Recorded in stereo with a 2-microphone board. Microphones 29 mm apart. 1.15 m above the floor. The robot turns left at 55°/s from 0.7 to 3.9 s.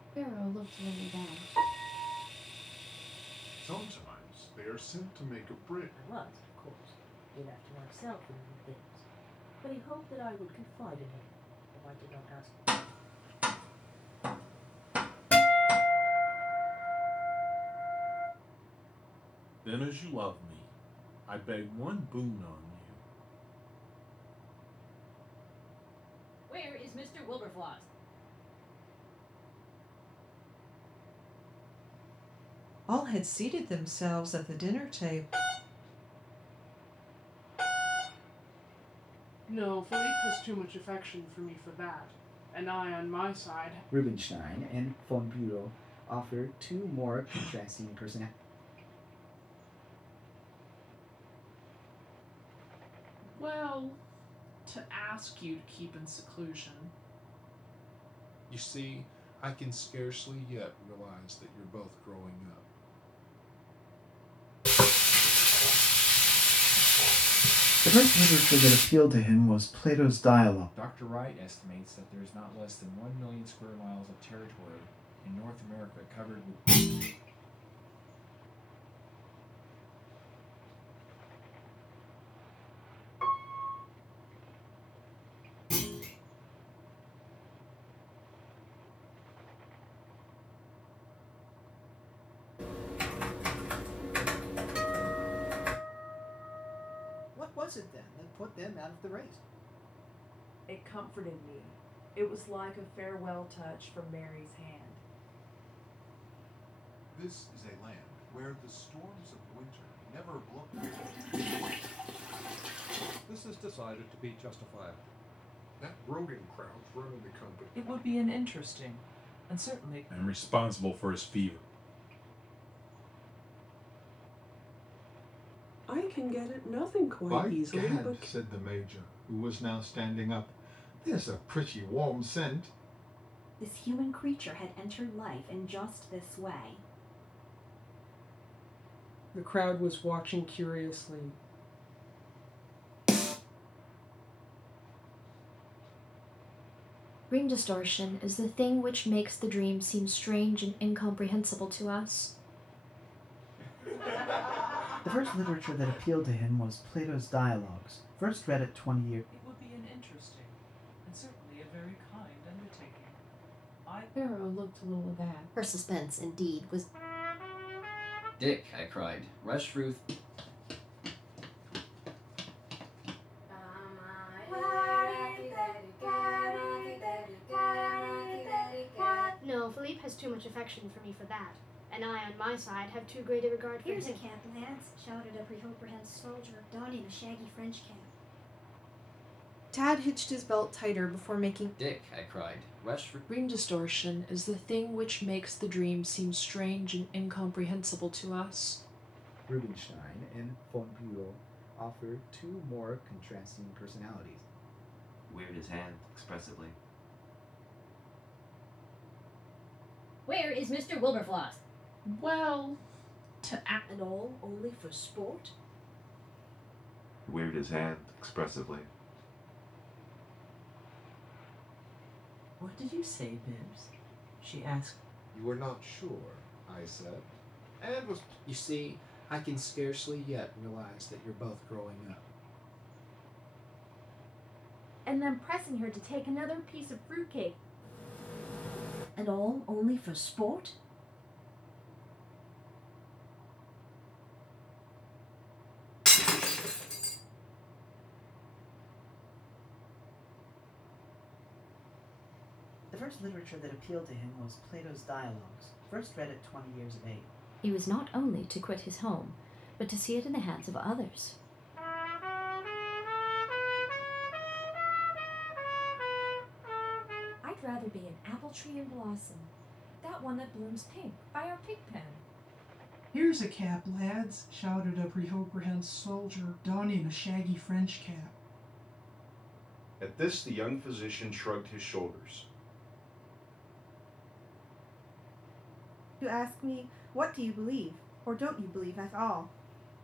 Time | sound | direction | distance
0.1 | a woman speaking | 160° right | 0.9 m
1.6 | a piano | 70° left | 1.3 m
3.6 | a man speaking | 65° left (ahead or behind) | 1.1 m
6.0 | a woman speaking | 55° left (ahead or behind) | 0.9 m
12.7 | tapping | 55° right (ahead or behind) | 0.6 m
15.3 | a guitar | 65° left (ahead or behind) | 1.4 m
19.6 | a man speaking | 65° right (ahead or behind) | 0.7 m
26.5 | a woman speaking | 75° left (ahead or behind) | 1.1 m
32.9 | a woman speaking | 30° right (ahead or behind) | 0.6 m
35.3 | a doorbell | 40° left (ahead or behind) | 1.4 m
39.5 | a woman speaking | 50° left (ahead or behind) | 0.7 m
43.9 | a man speaking | 40° right (ahead or behind) | 0.9 m
47.3 | a gasp | 55° left (ahead or behind) | 1.6 m
53.2 | a woman speaking | 55° right (ahead or behind) | 1.0 m
58.5 | a man speaking | 25° left (ahead or behind) | 0.7 m
64.7 | frying | 55° left (ahead or behind) | 1.4 m
67.8 | a man speaking | 85° left | 0.8 m
70.8 | a man speaking | 25° left (ahead or behind) | 1.0 m
76.7 | a clunk | 45° left (ahead or behind) | 1.6 m
83.2 | a piano | 25° left (ahead or behind) | 0.8 m
85.7 | a clunk | 10° left (ahead or behind) | 1.0 m
92.6 | typing on a keyboard | 55° right (ahead or behind) | 1.3 m
94.8 | a guitar | 35° right (ahead or behind) | 0.9 m
97.4 | a man speaking | 55° left (ahead or behind) | 0.7 m
100.7 | a woman speaking | 80° left | 1.0 m
107.2 | a man speaking | 55° left (ahead or behind) | 1.3 m
110.7 | a toilet flushing | 35° right (ahead or behind) | 0.5 m
113.3 | a man speaking | 35° right (ahead or behind) | 0.7 m
115.8 | a man speaking | 55° left (ahead or behind) | 1.0 m
117.8 | a woman speaking | 75° right (ahead or behind) | 1.0 m
120.1 | a man speaking | centre (ahead or behind) | 0.8 m
125.9 | a woman speaking | 10° left (ahead or behind) | 0.7 m
127.3 | a man speaking | 50° right (ahead or behind) | 1.3 m
133.6 | a woman speaking | 60° left (ahead or behind) | 0.9 m
139.3 | a woman speaking | 70° left (ahead or behind) | 0.7 m
143.1 | a snare drum | 15° right (ahead or behind) | 0.6 m
147.3 | a woman speaking | 60° left (ahead or behind) | 0.6 m
153.6 | laughter | 50° left (ahead or behind) | 1.1 m
155.1 | a man speaking | 45° left (ahead or behind) | 0.6 m
159.3 | a woman speaking | 65° left (ahead or behind) | 1.4 m
164.2 | a woman speaking | 75° left (ahead or behind) | 1.3 m
165.6 | a woman speaking | 15° right (ahead or behind) | 0.7 m
166.9 | a trumpet | 50° left (ahead or behind) | 0.9 m
168.4 | a man speaking | 30° right (ahead or behind) | 1.1 m
170.1 | running footsteps | 40° left (ahead or behind) | 1.4 m
173.5 | singing | 65° left (ahead or behind) | 1.3 m
179.4 | a woman speaking | 40° right (ahead or behind) | 0.8 m
183.8 | a woman speaking | 50° right (ahead or behind) | 0.9 m
189.7 | a woman speaking | 5° left (ahead or behind) | 0.6 m
191.8 | a man speaking | 15° right (ahead or behind) | 0.7 m
193.3 | a woman speaking | 20° left (ahead or behind) | 0.7 m
199.5 | a man speaking | 40° left (ahead or behind) | 0.8 m
205.3 | a man speaking | 50° left (ahead or behind) | 1.6 m
210.3 | a woman speaking | 75° left (ahead or behind) | 0.8 m
212.1 | a woman speaking | 20° right (ahead or behind) | 0.9 m
213.9 | a woman speaking | 55° right (ahead or behind) | 1.1 m
217.3 | a man speaking | 55° left (ahead or behind) | 0.5 m
222.6 | a woman speaking | 50° right (ahead or behind) | 0.9 m
225.3 | a man speaking | 40° left (ahead or behind) | 0.9 m
228.5 | a man speaking | 10° left (ahead or behind) | 0.7 m
235.1 | a woman speaking | 55° right (ahead or behind) | 0.6 m
237.8 | a rattle | 70° left (ahead or behind) | 0.6 m
239.2 | a woman speaking | 55° right (ahead or behind) | 1.4 m
246.1 | breaking glass | 25° left (ahead or behind) | 1.2 m
252.9 | a man speaking | 50° left (ahead or behind) | 1.4 m
257.6 | a woman speaking | 55° left (ahead or behind) | 0.5 m
261.8 | a trumpet | 50° left (ahead or behind) | 1.0 m
267.4 | a woman speaking | 30° right (ahead or behind) | 1.0 m
273.1 | a woman speaking | 50° right (ahead or behind) | 1.5 m
280.0 | a man speaking | 45° right (ahead or behind) | 1.2 m
286.2 | a woman speaking | 65° right (ahead or behind) | 0.7 m